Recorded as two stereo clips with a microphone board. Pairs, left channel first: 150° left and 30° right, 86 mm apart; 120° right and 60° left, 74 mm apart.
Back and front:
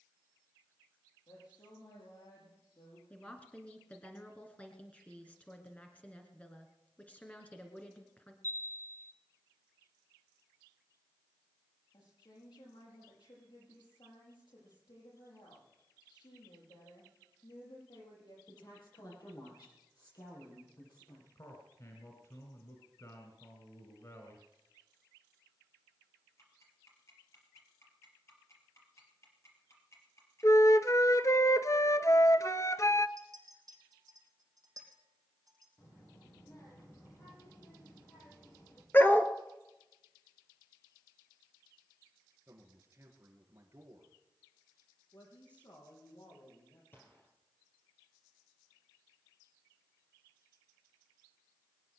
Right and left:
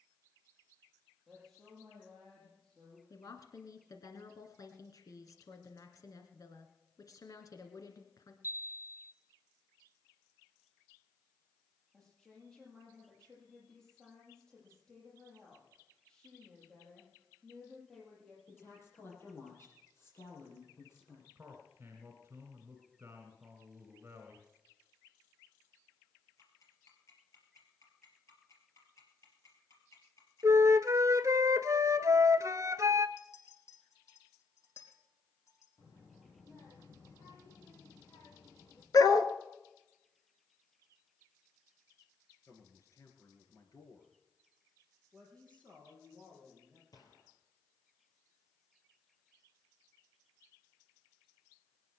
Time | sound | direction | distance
1.3 | a woman speaking | 155° left | 6 m
3.1 | a woman speaking | 140° right | 2 m
8.4 | a chime | 5° left | 1.3 m
11.9 | a woman speaking | 160° left | 7.5 m
18.5 | a woman speaking | 175° right | 8 m
21.4 | a man speaking | 115° left | 2.5 m
26.4 | ticking | 160° right | 3.5 m
30.4 | a flute | 100° left | 0.7 m
33.2 | a clink | 75° right | 4.5 m
35.8 | a child speaking | 170° right | 7.5 m
38.9 | a dog barking | 145° right | 1.1 m
42.5 | a man speaking | 80° right | 3 m
45.1 | a woman speaking | 170° left | 5 m
46.9 | a gunshot | 145° right | 3 m